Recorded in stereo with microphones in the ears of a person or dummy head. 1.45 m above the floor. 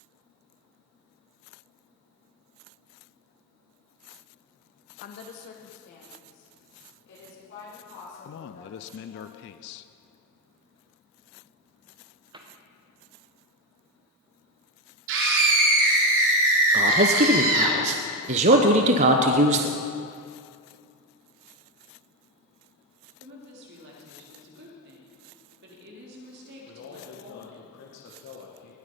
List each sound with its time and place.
5.0 s a woman speaking: 50° left (ahead or behind), 0.9 m; by 9.2 s 70° left (ahead or behind), 6.5 m
8.2 s a man speaking: 55° left (ahead or behind), 0.6 m
12.3 s a cupboard door: 25° right (ahead or behind), 1.0 m
15.1 s a scream: 70° right (ahead or behind), 1.4 m
16.7 s a man speaking: 40° right (ahead or behind), 0.7 m
23.2 s a woman speaking: 60° right (ahead or behind), 3 m
26.7 s a man speaking: 65° left (ahead or behind), 1.7 m